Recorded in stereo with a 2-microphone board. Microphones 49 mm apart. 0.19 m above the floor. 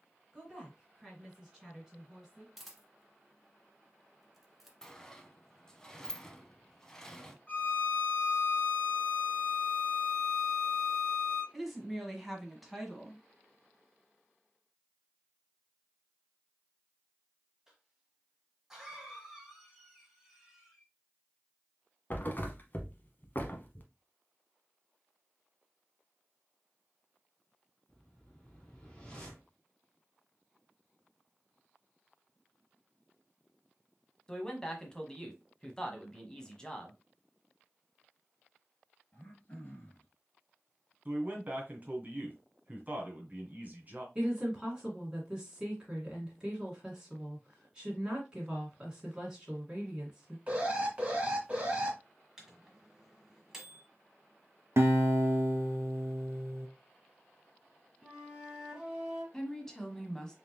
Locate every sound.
0.3 s a woman speaking: 10° right (ahead or behind), 2.0 m
2.6 s a camera shutter: centre (ahead or behind), 1.0 m
4.8 s a sliding door: 15° left (ahead or behind), 0.7 m
7.5 s a violin: 30° left (ahead or behind), 1.7 m
11.5 s a woman speaking: centre (ahead or behind), 1.2 m
17.7 s a cough: 10° right (ahead or behind), 1.3 m
22.1 s a thud: 40° left (ahead or behind), 0.8 m
27.9 s a whoosh: 20° left (ahead or behind), 1.4 m
34.3 s a man speaking: 15° left (ahead or behind), 1.1 m
39.1 s throat clearing: 30° left (ahead or behind), 1.8 m
41.0 s a man speaking: 35° right (ahead or behind), 1.8 m
44.1 s a woman speaking: 15° right (ahead or behind), 1.6 m
50.5 s an alarm: 25° right (ahead or behind), 1.9 m
52.4 s a microwave: 5° right (ahead or behind), 1.3 m
54.8 s a guitar: 65° right (ahead or behind), 0.8 m
58.0 s a flute: 5° right (ahead or behind), 2.5 m
59.3 s a woman speaking: 15° left (ahead or behind), 1.1 m